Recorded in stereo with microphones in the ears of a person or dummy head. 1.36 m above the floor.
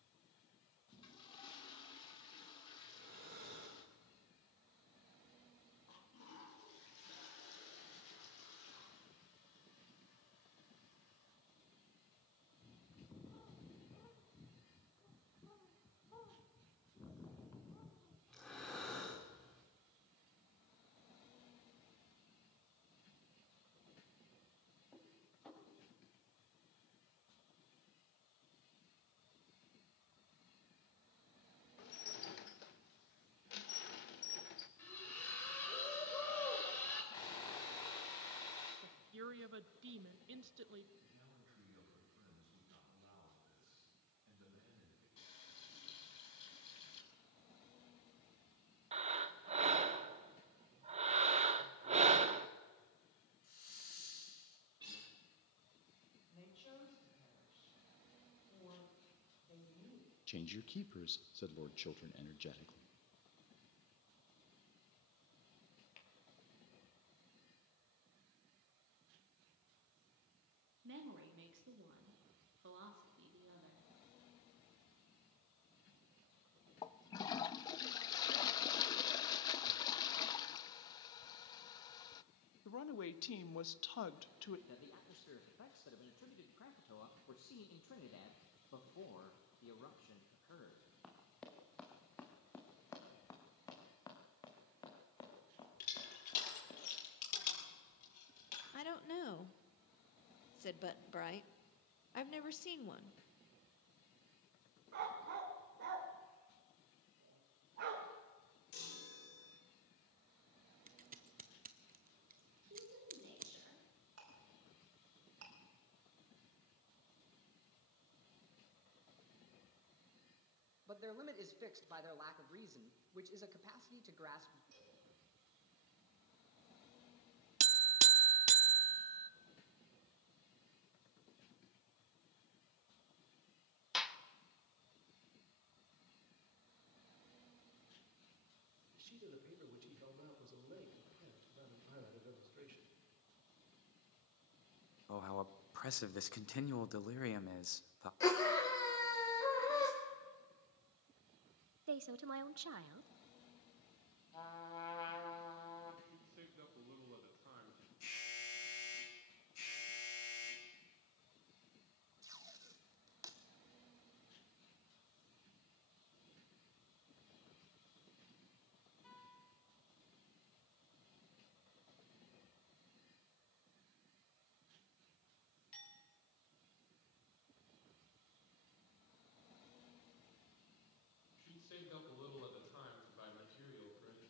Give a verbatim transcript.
fury of a demon instantly... The Allen Tree offered friends would not allow this, and abandoned me. They chose to perish, or they knew. Change your keepers, said Lord Chiltern energetically. Memory makes the one, philosophy the other. The runaway team was tugged to it. That the atmospheric effects that have been attributed to Krakatoa were seen in Trinidad before the eruption occurred. I don't know, said Button Bright. I've never seen one. Human nature. But their limit is fixed by their lack of reason, which is a capacity to grasp. The sheet of the paper which he held out was a lake of print, not an island of illustration. Oh, how oppressive this continual delirium is. The... Say so to my own child. She'd saved up a little at a time to... She'd saved up a little at the time to buy material for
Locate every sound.
0.9 s a toilet flushing: 25° left (ahead or behind), 3 m
2.8 s breathing: 50° right (ahead or behind), 5 m
5.9 s a toilet flushing: 85° left, 9.5 m
12.6 s a bird: 15° left (ahead or behind), 3 m
18.3 s breathing: 5° left (ahead or behind), 4 m
24.9 s dishes clattering: centre (ahead or behind), 6 m
31.8 s dishes clattering: 45° left (ahead or behind), 0.7 m
34.8 s a splash: 15° left (ahead or behind), 7 m
37.1 s sawing: 25° left (ahead or behind), 6.5 m
38.8 s a woman speaking: 65° right (ahead or behind), 1.0 m
41.0 s a man speaking: 65° right (ahead or behind), 6 m
45.2 s a running tap: 35° left (ahead or behind), 7 m
48.9 s breathing: 30° right (ahead or behind), 0.8 m
53.4 s a hiss: 50° left (ahead or behind), 2.5 m
54.8 s a guitar: 20° right (ahead or behind), 7.5 m
56.3 s a woman speaking: 35° left (ahead or behind), 6 m
60.3 s a man speaking: 35° left (ahead or behind), 0.8 m
66.0 s tapping: 45° left (ahead or behind), 3 m
70.8 s a woman speaking: 65° right (ahead or behind), 2 m
76.8 s a toilet flushing: 20° left (ahead or behind), 0.6 m
82.7 s a woman speaking: 75° left (ahead or behind), 1.4 m
84.7 s a man speaking: 70° left (ahead or behind), 1.9 m
91.0 s running footsteps: 5° left (ahead or behind), 2 m; by 96.8 s 30° left (ahead or behind), 4.5 m
95.8 s crushing: 50° left (ahead or behind), 7 m
98.7 s a woman speaking: 45° left (ahead or behind), 1.0 m
104.9 s a dog barking: 50° right (ahead or behind), 2 m
108.7 s a chime: 55° left (ahead or behind), 4.5 m
110.9 s scissors: 40° right (ahead or behind), 0.8 m
112.6 s a woman speaking: 60° right (ahead or behind), 4.5 m
114.2 s a clink: 85° right, 5 m
120.9 s a man speaking: 20° right (ahead or behind), 2 m
124.7 s a cowbell: 80° right, 5.5 m
127.6 s a buzzer: 35° right (ahead or behind), 0.6 m
133.9 s a gunshot: 5° right (ahead or behind), 1.0 m
138.9 s a man speaking: 50° right (ahead or behind), 4.5 m
145.1 s a man speaking: 70° left (ahead or behind), 0.8 m
148.2 s a scream: 15° left (ahead or behind), 3 m
151.9 s a woman speaking: 75° right (ahead or behind), 0.7 m
154.3 s a trumpet: 20° left (ahead or behind), 2.5 m
156.0 s a man speaking: 50° right (ahead or behind), 1.7 m
158.0 s an alarm: 75° left (ahead or behind), 9.5 m
162.2 s tape being pulled: 15° right (ahead or behind), 1.0 m
169.0 s a guitar: 10° left (ahead or behind), 6.5 m
175.7 s a clink: 5° left (ahead or behind), 6.5 m
181.4 s a man speaking: 90° left, 5 m